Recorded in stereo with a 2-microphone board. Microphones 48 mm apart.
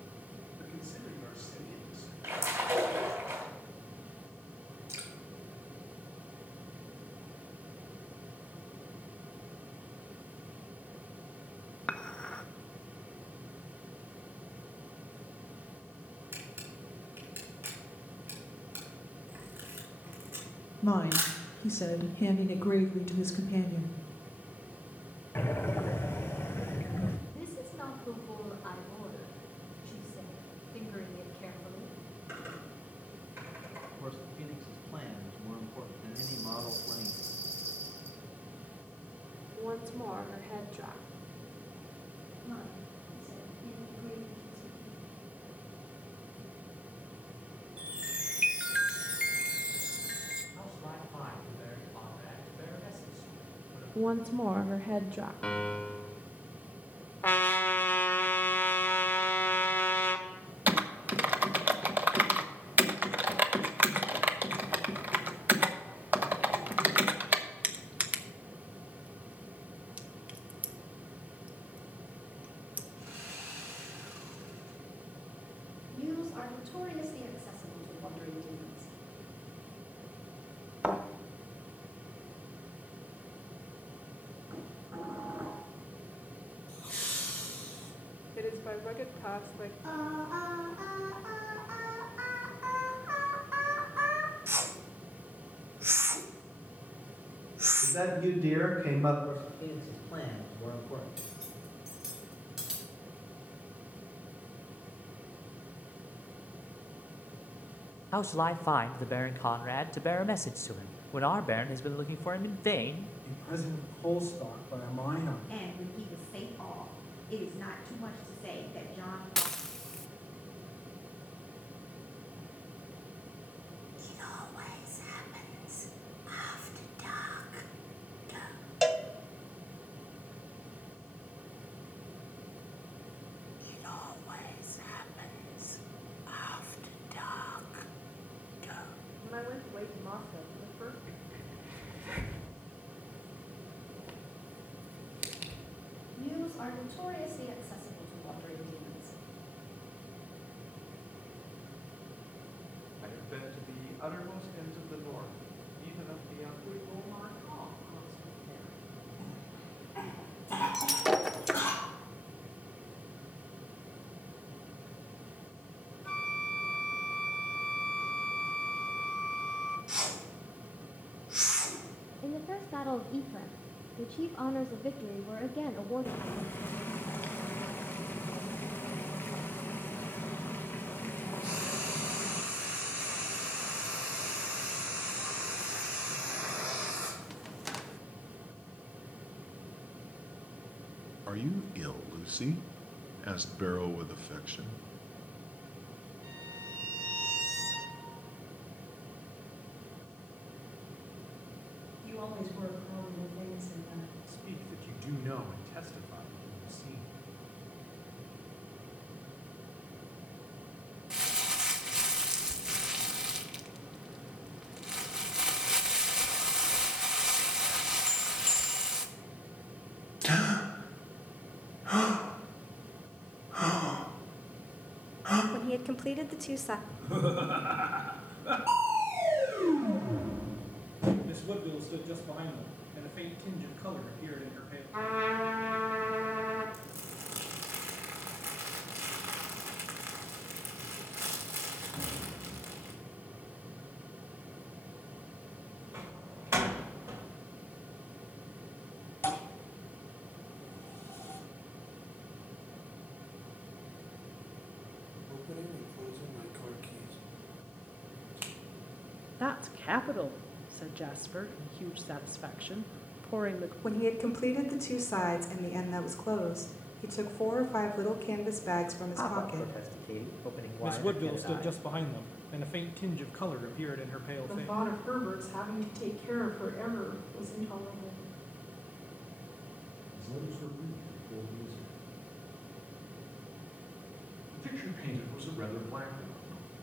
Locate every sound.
0.6 s a man speaking: 10° left (ahead or behind), 5 m; by 2.1 s 20° left (ahead or behind), 5.5 m
2.2 s a splash: 70° right (ahead or behind), 3 m
4.9 s dripping: 60° right (ahead or behind), 2 m
11.9 s dishes clattering: 20° left (ahead or behind), 0.6 m
16.3 s a camera shutter: 60° right (ahead or behind), 3.5 m
20.8 s a woman speaking: 65° left (ahead or behind), 1.4 m
25.4 s breathing: 60° left (ahead or behind), 0.9 m
27.3 s a woman speaking: 25° left (ahead or behind), 2.5 m
32.3 s typing on a keyboard: 55° right (ahead or behind), 6 m
34.0 s a man speaking: 30° right (ahead or behind), 1.5 m
36.1 s a bell: 50° right (ahead or behind), 1.7 m
39.6 s a woman speaking: 45° right (ahead or behind), 1.3 m
42.4 s a woman speaking: 40° right (ahead or behind), 3 m
47.8 s a chime: 25° right (ahead or behind), 0.9 m
50.5 s a man speaking: centre (ahead or behind), 5 m
54.0 s a woman speaking: 35° right (ahead or behind), 0.5 m
55.4 s a piano: 20° left (ahead or behind), 0.8 m
57.2 s a trumpet: 45° left (ahead or behind), 0.8 m
60.7 s typing on a keyboard: 40° right (ahead or behind), 0.7 m
67.6 s crushing: 30° right (ahead or behind), 0.7 m
73.0 s sawing: 60° right (ahead or behind), 6 m
75.9 s a woman speaking: 20° right (ahead or behind), 3.5 m
80.8 s a thud: 30° right (ahead or behind), 1.7 m
84.5 s dishes clattering: 65° right (ahead or behind), 5 m
86.7 s laughter: 30° left (ahead or behind), 1.0 m
88.4 s a woman speaking: 45° left (ahead or behind), 0.9 m
89.8 s singing: 60° right (ahead or behind), 2.5 m
94.5 s a whoosh: 55° right (ahead or behind), 0.6 m
97.8 s a man speaking: 65° right (ahead or behind), 4 m
99.2 s a man speaking: 65° left (ahead or behind), 3 m
101.2 s cutlery clinking: 10° right (ahead or behind), 2.5 m
108.1 s a man speaking: 65° left (ahead or behind), 0.6 m
113.2 s a man speaking: 65° left (ahead or behind), 2 m
115.5 s a woman speaking: 30° left (ahead or behind), 1.8 m
119.4 s dishes clattering: 10° left (ahead or behind), 0.5 m
124.0 s whispering: 65° right (ahead or behind), 2 m
128.8 s a cowbell: 5° right (ahead or behind), 1.1 m
133.6 s whispering: 45° left (ahead or behind), 0.6 m
139.2 s a woman speaking: 65° right (ahead or behind), 0.9 m
141.1 s a crack: 45° right (ahead or behind), 1.4 m
146.2 s a woman speaking: 45° left (ahead or behind), 3.5 m
153.0 s a man speaking: 35° right (ahead or behind), 2.5 m
156.6 s a man speaking: 65° right (ahead or behind), 4 m
159.2 s a cough: 45° left (ahead or behind), 3 m
160.7 s breaking glass: 5° right (ahead or behind), 0.9 m
166.0 s a flute: 20° left (ahead or behind), 0.8 m
169.9 s a whoosh: 15° right (ahead or behind), 1.6 m
172.2 s a woman speaking: 25° left (ahead or behind), 0.6 m
176.1 s boiling: 50° left (ahead or behind), 1.0 m
181.4 s frying: 30° right (ahead or behind), 4 m
187.2 s a crack: centre (ahead or behind), 0.8 m
191.3 s a man speaking: 30° right (ahead or behind), 0.6 m
196.2 s a violin: 80° right, 3 m
202.0 s a woman speaking: 55° right (ahead or behind), 5.5 m
204.3 s a man speaking: 60° right (ahead or behind), 1.7 m
211.1 s crumpling: 15° right (ahead or behind), 0.9 m
218.1 s a bell: 15° left (ahead or behind), 1.2 m
220.2 s a gasp: 20° left (ahead or behind), 2 m
225.5 s a woman speaking: 5° left (ahead or behind), 0.8 m
226.9 s laughter: 80° right, 2 m
228.7 s crushing: 60° right (ahead or behind), 1.3 m
231.2 s a man speaking: 60° right (ahead or behind), 3.5 m
234.9 s a trumpet: 45° right (ahead or behind), 2.5 m
236.7 s crumpling: 60° right (ahead or behind), 1.8 m
241.9 s an explosion: 40° right (ahead or behind), 5.5 m
245.9 s a door slam: 70° right (ahead or behind), 1.4 m
249.2 s a thud: 60° left (ahead or behind), 2 m
255.3 s keys jangling: 45° right (ahead or behind), 1.1 m
259.4 s a woman speaking: 30° right (ahead or behind), 0.7 m
263.8 s a woman speaking: 75° left (ahead or behind), 1.5 m
269.2 s a man speaking: 70° left (ahead or behind), 1.2 m
270.8 s a man speaking: 45° left (ahead or behind), 0.7 m
274.5 s a woman speaking: 10° left (ahead or behind), 5 m
280.1 s a man speaking: 55° right (ahead or behind), 2.5 m
284.5 s a man speaking: 45° right (ahead or behind), 4 m